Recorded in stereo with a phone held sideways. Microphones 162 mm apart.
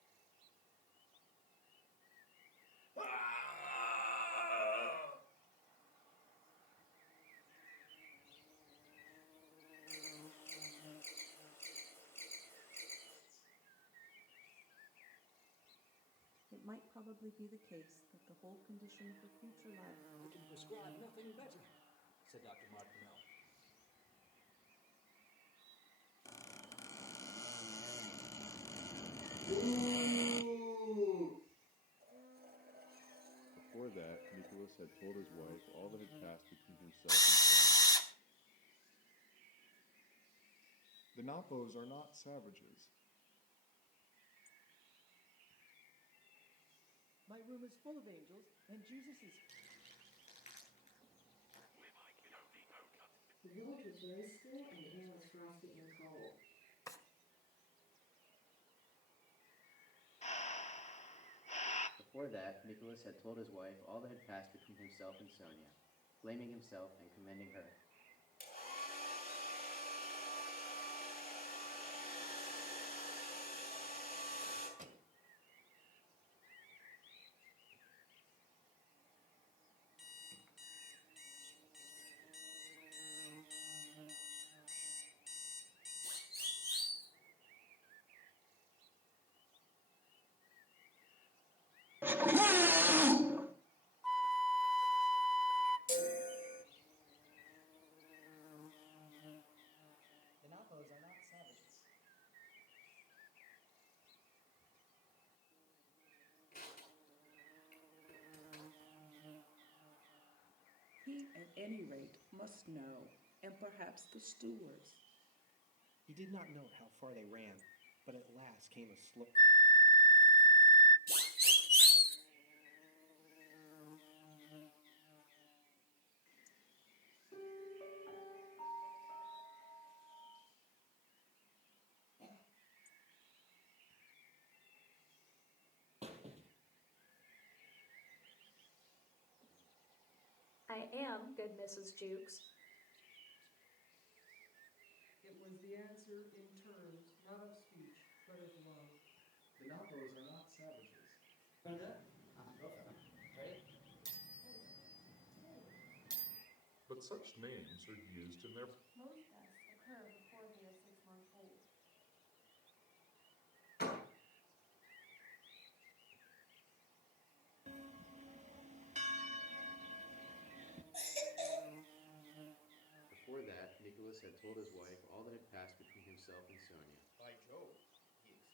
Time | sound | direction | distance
3.0 | a scream | 50° left (ahead or behind) | 3 m
9.9 | an alarm | 15° left (ahead or behind) | 5 m
16.5 | a woman speaking | 20° right (ahead or behind) | 1.4 m
20.2 | a man speaking | 35° left (ahead or behind) | 2 m
26.2 | a squeak | 20° left (ahead or behind) | 0.6 m
29.4 | a shout | 45° left (ahead or behind) | 8 m
32.0 | a blender | 85° right | 4.5 m
33.6 | a man speaking | 50° left (ahead or behind) | 0.6 m
37.1 | a drill | 25° left (ahead or behind) | 1.5 m
41.1 | a man speaking | 50° left (ahead or behind) | 0.9 m
47.3 | a man speaking | 30° right (ahead or behind) | 1.2 m
49.5 | crumpling | 45° left (ahead or behind) | 10 m
51.7 | whispering | 10° right (ahead or behind) | 0.6 m
53.4 | a woman speaking | 70° left (ahead or behind) | 9.5 m
56.9 | a drawer | 20° left (ahead or behind) | 1.8 m
60.2 | breathing | 45° left (ahead or behind) | 1.0 m
62.0 | a man speaking | 10° left (ahead or behind) | 1.9 m
68.4 | a hair dryer | 65° left (ahead or behind) | 6.5 m
74.8 | a pop | 55° right (ahead or behind) | 1.9 m
80.0 | an alarm clock | centre (ahead or behind) | 5 m
86.0 | a siren | 80° left | 7.5 m
92.0 | a scream | 15° right (ahead or behind) | 1.7 m
94.0 | a flute | centre (ahead or behind) | 0.8 m
95.9 | a chime | 55° left (ahead or behind) | 1.4 m
100.4 | a man speaking | 45° right (ahead or behind) | 3.5 m
106.5 | crushing | 65° left (ahead or behind) | 8.5 m
111.1 | a woman speaking | 60° right (ahead or behind) | 2 m
116.1 | a man speaking | 45° right (ahead or behind) | 1.3 m
119.3 | a flute | 30° left (ahead or behind) | 0.5 m
121.1 | a siren | 80° right | 3.5 m
127.3 | a piano | 35° left (ahead or behind) | 3 m
132.2 | a cough | 45° left (ahead or behind) | 8.5 m
136.0 | a squeak | 45° right (ahead or behind) | 1.8 m
140.7 | a woman speaking | 15° left (ahead or behind) | 2.5 m
145.2 | a woman speaking | 75° left (ahead or behind) | 5.5 m
149.6 | a man speaking | 70° left (ahead or behind) | 8.5 m
151.7 | a bicycle bell | 25° left (ahead or behind) | 10 m
156.9 | a man speaking | 25° right (ahead or behind) | 2.5 m
158.9 | a woman speaking | 10° right (ahead or behind) | 5.5 m
163.8 | a door slam | 80° left | 4 m
167.7 | a bell | 45° right (ahead or behind) | 1.1 m
170.9 | a baby crying | 40° right (ahead or behind) | 4 m
173.1 | a man speaking | 70° left (ahead or behind) | 1.8 m
177.2 | a man speaking | 60° left (ahead or behind) | 4 m